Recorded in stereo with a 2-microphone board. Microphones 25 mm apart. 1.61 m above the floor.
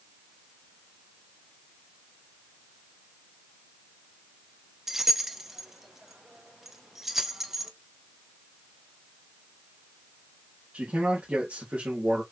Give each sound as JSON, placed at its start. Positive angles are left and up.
{"t": 4.9, "sound": "keys jangling", "side_deg": -10, "distance_m": 0.7}
{"t": 10.7, "sound": "a man speaking", "side_deg": -70, "distance_m": 2.0}